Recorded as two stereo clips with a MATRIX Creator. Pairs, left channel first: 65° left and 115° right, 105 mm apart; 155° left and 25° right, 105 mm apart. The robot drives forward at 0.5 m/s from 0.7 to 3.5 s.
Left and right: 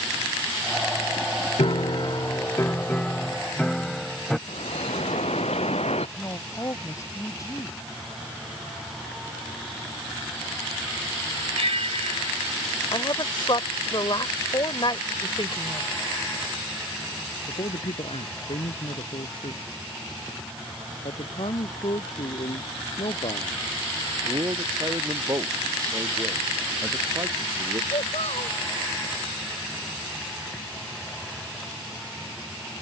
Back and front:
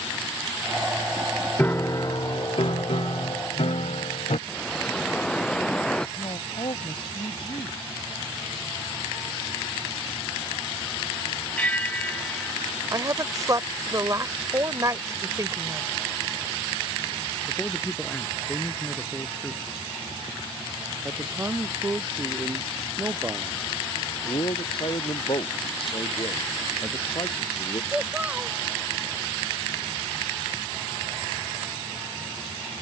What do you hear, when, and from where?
1.6 s a piano: 85° left; by 4.4 s 150° left
4.5 s dripping: 75° left
6.2 s a woman speaking: 125° left
11.6 s a bell: 125° right
12.9 s a woman speaking: 30° left
17.5 s a man speaking: 85° left
21.0 s a man speaking: 45° left
24.2 s a man speaking: 165° right
27.9 s a child speaking: 55° left